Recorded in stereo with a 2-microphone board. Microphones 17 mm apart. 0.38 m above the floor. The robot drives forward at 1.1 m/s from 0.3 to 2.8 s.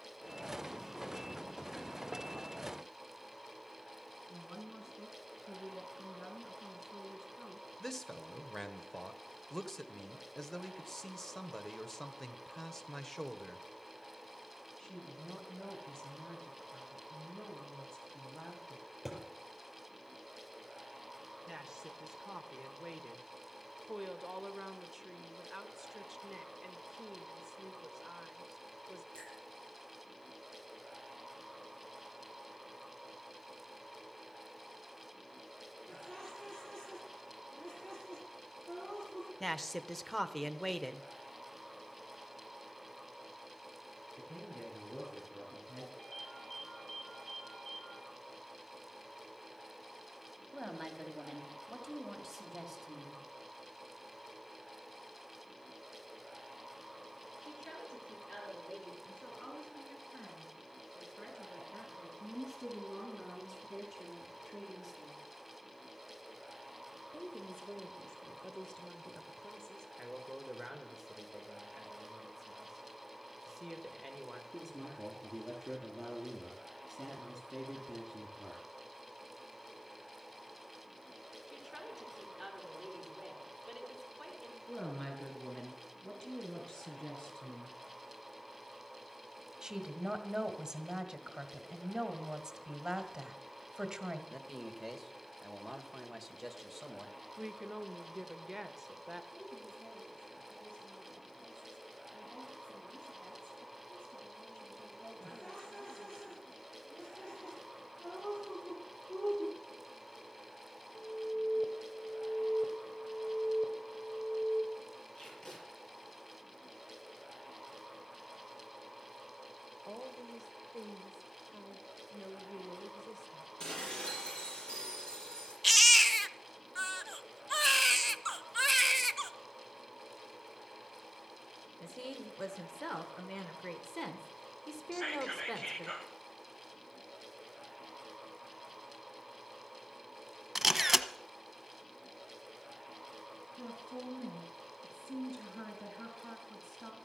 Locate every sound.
4.3 s a woman speaking: 20° right (ahead or behind), 3.5 m
7.8 s a man speaking: 25° left (ahead or behind), 1.1 m
14.8 s a woman speaking: 45° left (ahead or behind), 3 m
19.1 s a thud: centre (ahead or behind), 4.5 m
21.5 s a man speaking: 15° right (ahead or behind), 1.0 m
23.8 s a woman speaking: 10° right (ahead or behind), 1.2 m
29.1 s a finger snap: 75° left (ahead or behind), 10 m
35.9 s laughter: 50° left (ahead or behind), 8 m
39.4 s a man speaking: 10° left (ahead or behind), 0.8 m
44.2 s a man speaking: 50° left (ahead or behind), 6.5 m
46.0 s a ringtone: 40° left (ahead or behind), 7 m
50.5 s a woman speaking: 5° left (ahead or behind), 3 m
57.4 s a woman speaking: 60° left (ahead or behind), 7 m
59.0 s a woman speaking: 70° left (ahead or behind), 5 m
62.2 s a woman speaking: 10° left (ahead or behind), 4.5 m
67.1 s a woman speaking: 35° left (ahead or behind), 1.2 m
70.0 s a man speaking: 5° right (ahead or behind), 1.5 m
74.5 s a man speaking: 10° right (ahead or behind), 5.5 m
81.5 s a woman speaking: centre (ahead or behind), 4 m
84.7 s a woman speaking: 45° left (ahead or behind), 4.5 m
89.6 s a woman speaking: 35° right (ahead or behind), 1.6 m
94.3 s a man speaking: centre (ahead or behind), 1.5 m
97.4 s a woman speaking: 20° right (ahead or behind), 1.0 m
99.3 s a woman speaking: 65° left (ahead or behind), 9 m
105.2 s laughter: 80° left, 10 m
111.0 s an alarm: 40° left (ahead or behind), 1.2 m
115.1 s tape being pulled: 50° left (ahead or behind), 7 m
119.9 s a woman speaking: centre (ahead or behind), 1.2 m
123.6 s dishes clattering: 65° left (ahead or behind), 6.5 m
125.6 s a baby crying: 10° left (ahead or behind), 0.6 m
131.8 s a woman speaking: 20° left (ahead or behind), 1.5 m
134.9 s whispering: 35° left (ahead or behind), 1.8 m
140.6 s a camera shutter: 10° right (ahead or behind), 0.8 m
143.6 s a woman speaking: 20° left (ahead or behind), 4 m